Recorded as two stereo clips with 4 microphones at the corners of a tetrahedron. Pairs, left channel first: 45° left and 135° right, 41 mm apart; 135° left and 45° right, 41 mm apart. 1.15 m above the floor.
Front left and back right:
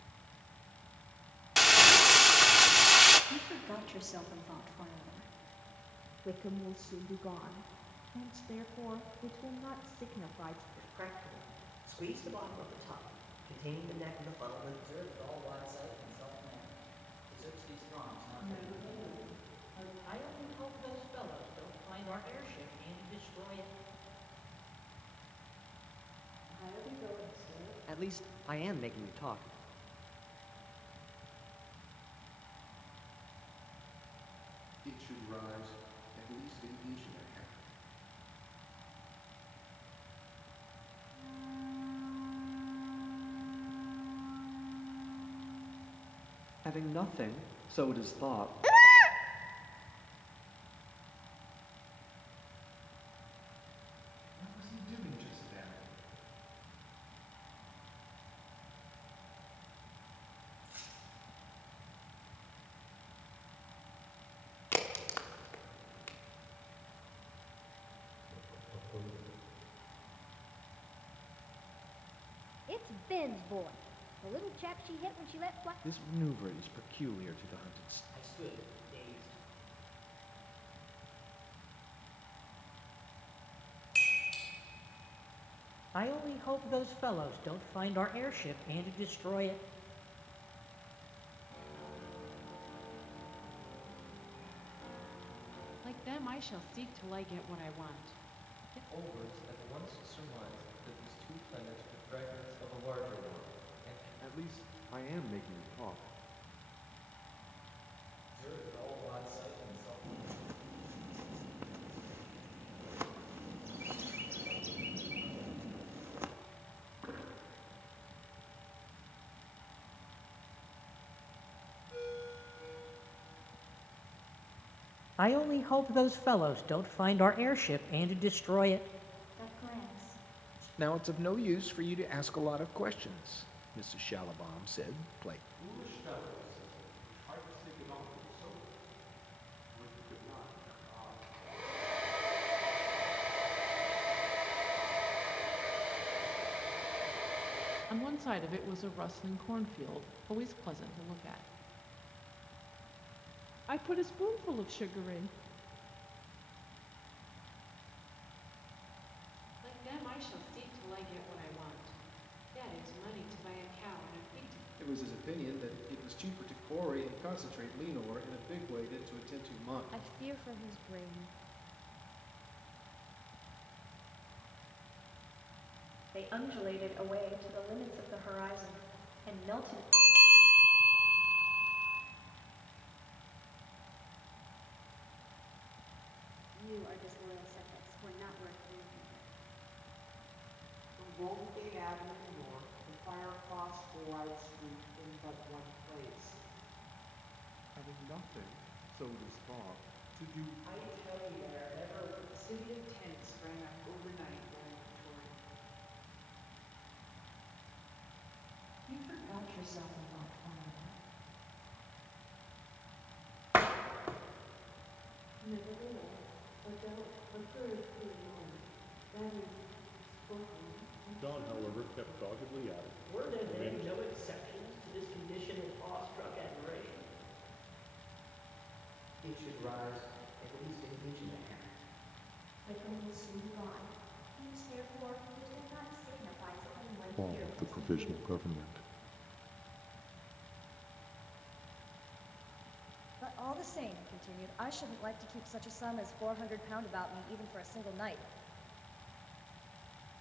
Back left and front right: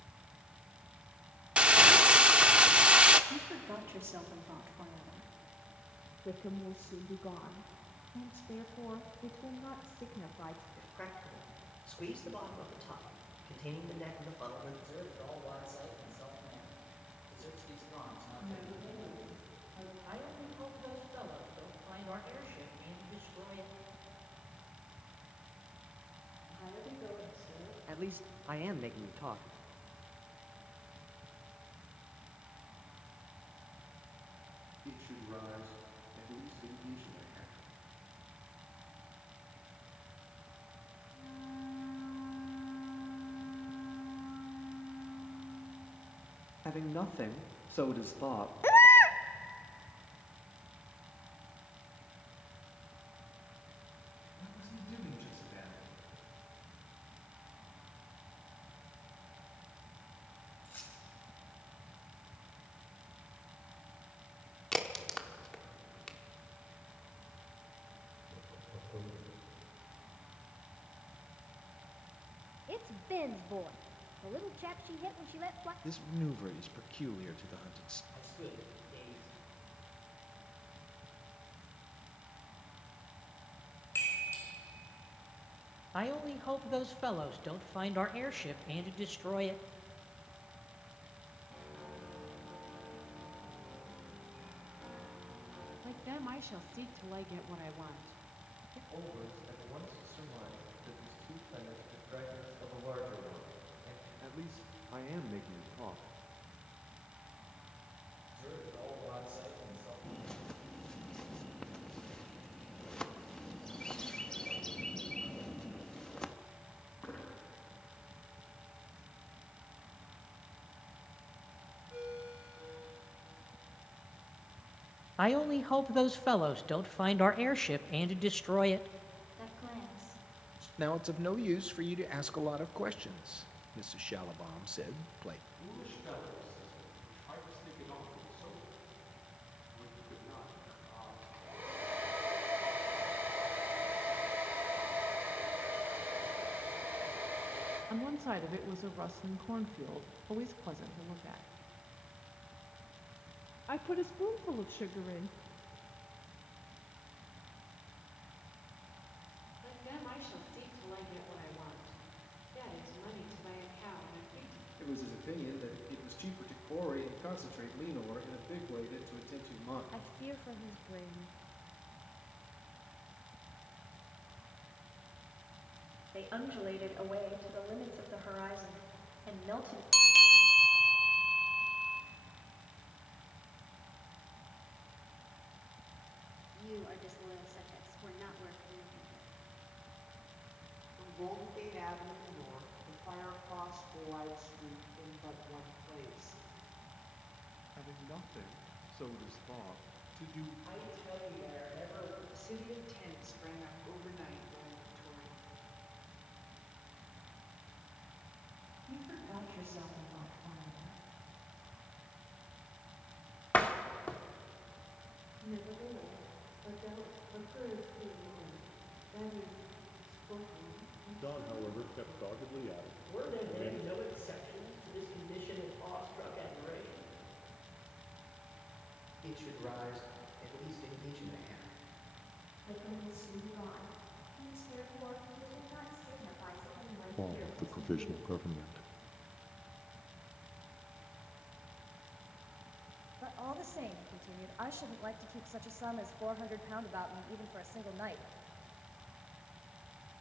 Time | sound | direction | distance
1.6 | crumpling | 55° right | 0.8 m
3.3 | a woman speaking | 50° right | 2.5 m
6.2 | a woman speaking | 110° left | 1.1 m
10.8 | a man speaking | 160° right | 4 m
14.8 | a man speaking | 170° left | 5.5 m
18.4 | a woman speaking | 40° left | 7.5 m
20.1 | a man speaking | 20° right | 5.5 m
26.5 | a woman speaking | straight behind | 2.5 m
27.9 | a man speaking | 25° right | 0.9 m
34.9 | a man speaking | 45° right | 3 m
41.1 | a flute | 165° left | 2.5 m
46.6 | a man speaking | 100° left | 1.2 m
48.6 | a baby crying | 110° left | 0.5 m
54.4 | a man speaking | 165° left | 6.5 m
60.6 | keys jangling | straight behind | 5.5 m
64.7 | a crack | 60° left | 1.4 m
68.3 | laughter | 45° right | 9 m
72.7 | a woman speaking | 85° right | 0.8 m
75.8 | a man speaking | 75° left | 0.8 m
78.1 | a man speaking | 105° left | 4 m
84.0 | a chime | 120° left | 3.5 m
85.9 | a man speaking | 45° left | 1.1 m
91.5 | a piano | 50° left | 6.5 m
95.8 | a woman speaking | 25° right | 1.2 m
98.9 | a man speaking | 40° right | 7 m
104.2 | a man speaking | 20° right | 1.0 m
108.3 | a man speaking | 15° left | 5.5 m
110.0 | a bird | 150° right | 0.8 m
117.0 | a dropped coin | 165° right | 10 m
121.9 | a ringtone | 5° left | 6.5 m
125.2 | a man speaking | 55° left | 0.6 m
129.4 | a woman speaking | 35° left | 3 m
130.8 | a man speaking | 10° left | 0.6 m
135.6 | a man speaking | 170° right | 9 m
141.2 | a hair dryer | 80° right | 4.5 m
147.9 | a woman speaking | 40° right | 1.0 m
153.7 | a woman speaking | 115° left | 0.6 m
159.6 | a woman speaking | 115° left | 4 m
164.8 | a man speaking | 160° left | 2.5 m
169.9 | a woman speaking | 155° left | 0.9 m
176.1 | a woman speaking | 90° right | 2.5 m
179.9 | a bell | 135° right | 0.9 m
186.5 | a woman speaking | 130° right | 2.5 m
191.0 | a woman speaking | 125° right | 2.5 m
197.8 | a man speaking | 160° right | 1.2 m
200.7 | a woman speaking | 170° right | 5 m
202.3 | a woman speaking | 55° left | 4.5 m
208.9 | a woman speaking | 70° right | 6 m
213.5 | a door slam | 170° right | 1.5 m
215.4 | a woman speaking | 35° left | 4 m
221.2 | a man speaking | 120° left | 1.2 m
223.1 | a man speaking | 105° left | 4.5 m
229.2 | a man speaking | 140° right | 4 m
232.7 | a woman speaking | 155° left | 7.5 m
237.2 | a man speaking | straight behind | 0.7 m
243.2 | a woman speaking | 45° right | 1.4 m